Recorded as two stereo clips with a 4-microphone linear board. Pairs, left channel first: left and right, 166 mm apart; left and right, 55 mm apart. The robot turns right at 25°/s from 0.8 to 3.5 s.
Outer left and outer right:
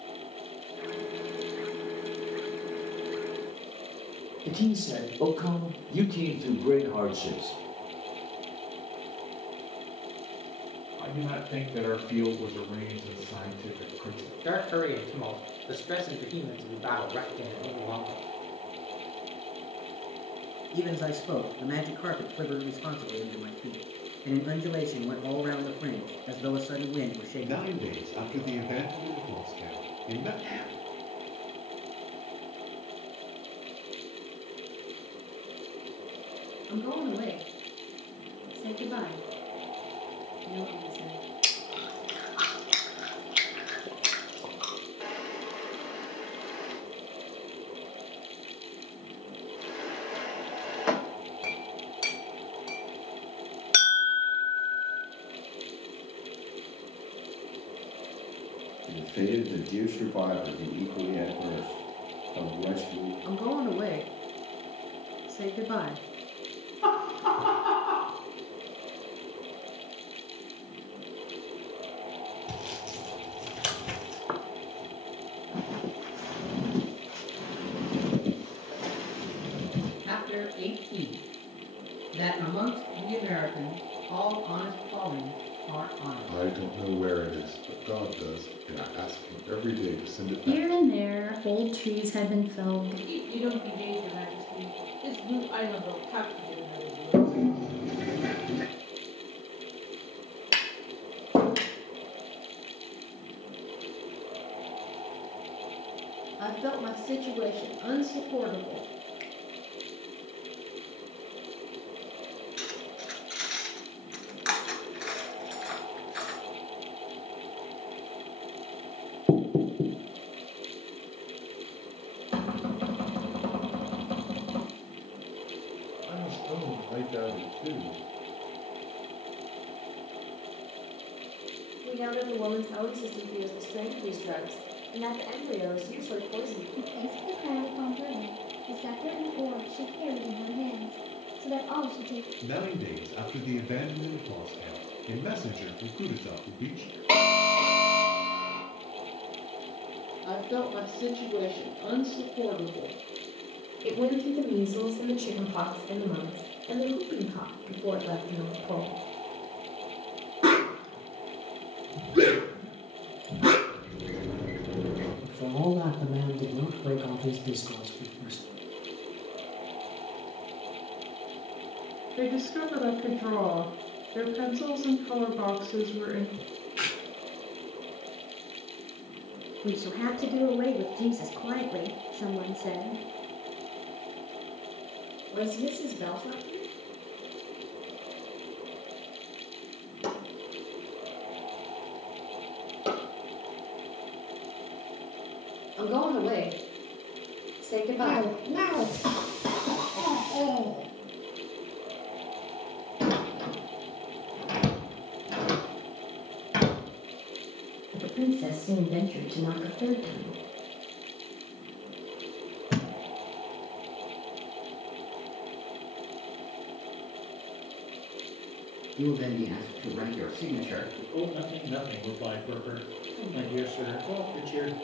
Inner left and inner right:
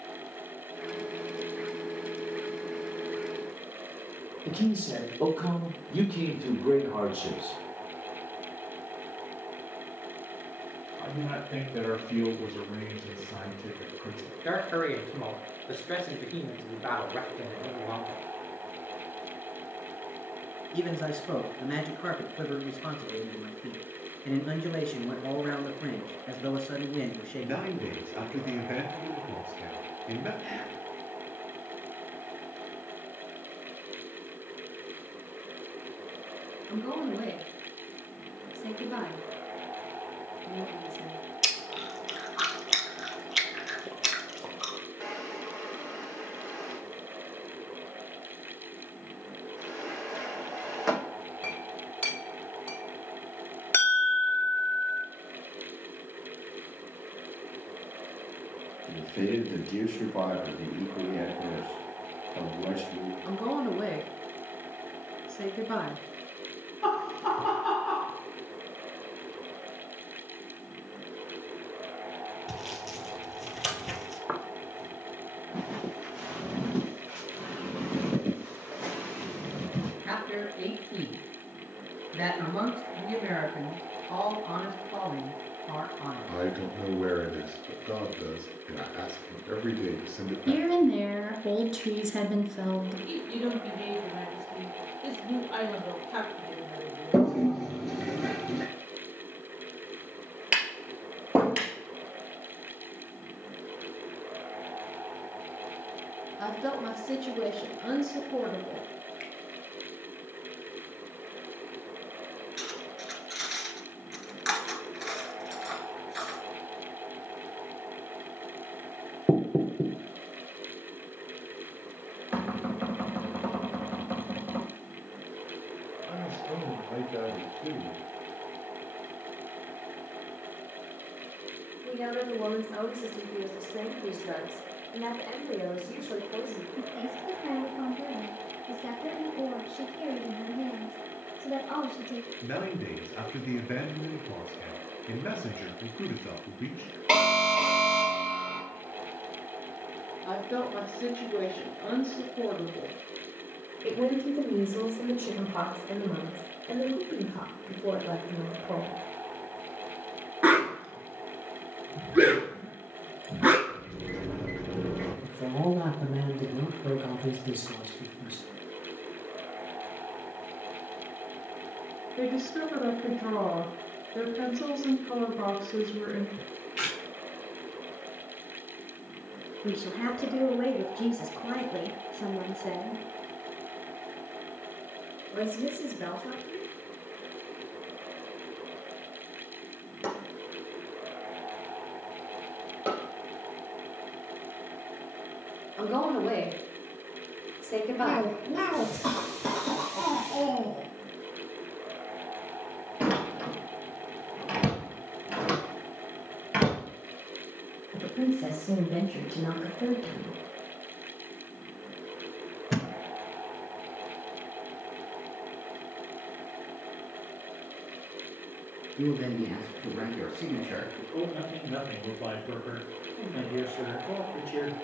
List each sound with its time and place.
4.5 s a man speaking: 25° right (ahead or behind), 3 m
11.0 s a man speaking: centre (ahead or behind), 3.5 m
14.4 s a man speaking: 30° left (ahead or behind), 1.6 m
20.7 s a man speaking: 20° left (ahead or behind), 1.1 m
27.4 s a man speaking: 40° right (ahead or behind), 1.6 m
30.4 s whispering: centre (ahead or behind), 2.5 m
36.7 s a woman speaking: 15° left (ahead or behind), 1.9 m
41.4 s chewing: 10° right (ahead or behind), 1.0 m
45.0 s a drawer: 5° right (ahead or behind), 1.6 m
51.4 s a clink: 25° left (ahead or behind), 2 m
53.7 s a bell: 50° left (ahead or behind), 0.6 m
58.9 s a man speaking: 15° left (ahead or behind), 2 m
63.2 s a woman speaking: 20° left (ahead or behind), 1.2 m
66.8 s laughter: centre (ahead or behind), 1.5 m
72.5 s sawing: 5° right (ahead or behind), 1.0 m
74.3 s footsteps: 20° right (ahead or behind), 1.0 m
80.0 s a man speaking: 35° right (ahead or behind), 2 m
86.3 s a man speaking: 35° right (ahead or behind), 1.6 m
90.5 s a woman speaking: 10° right (ahead or behind), 1.4 m
93.1 s a woman speaking: 15° right (ahead or behind), 3 m
97.1 s a toilet flushing: 5° right (ahead or behind), 1.2 m
100.5 s tapping: 25° right (ahead or behind), 2.5 m
106.4 s a woman speaking: 10° right (ahead or behind), 1.6 m
109.2 s a finger snap: 25° right (ahead or behind), 1.1 m
112.6 s cutlery clinking: 5° right (ahead or behind), 1.1 m
119.3 s knocking: 20° right (ahead or behind), 0.9 m
122.3 s knocking: 35° right (ahead or behind), 1.2 m
126.1 s a man speaking: 35° right (ahead or behind), 3 m
131.8 s a woman speaking: 25° right (ahead or behind), 3.5 m
136.8 s a woman speaking: 15° right (ahead or behind), 3.5 m
142.4 s a man speaking: 40° left (ahead or behind), 1.4 m
147.1 s an alarm: 15° right (ahead or behind), 2.5 m
150.2 s a woman speaking: 35° left (ahead or behind), 1.4 m
153.8 s a woman speaking: 40° right (ahead or behind), 2 m
160.4 s a whoosh: 35° right (ahead or behind), 0.7 m
163.7 s a sliding door: 15° right (ahead or behind), 3.5 m
165.2 s a man speaking: 30° right (ahead or behind), 4 m
172.2 s a woman speaking: centre (ahead or behind), 1.3 m
176.4 s a camera shutter: 10° right (ahead or behind), 2.5 m
179.6 s a woman speaking: 20° left (ahead or behind), 1.1 m
185.3 s a woman speaking: 35° left (ahead or behind), 2 m
190.0 s chopping: 35° right (ahead or behind), 2.5 m
195.8 s a woman speaking: 25° left (ahead or behind), 2.5 m
198.0 s a cough: 5° left (ahead or behind), 1.4 m
203.0 s a door slam: 25° right (ahead or behind), 1.5 m
207.9 s a woman speaking: 5° right (ahead or behind), 2.5 m
212.7 s a thud: centre (ahead or behind), 1.4 m
219.0 s a man speaking: 25° right (ahead or behind), 1.6 m
221.1 s a man speaking: 30° left (ahead or behind), 2.5 m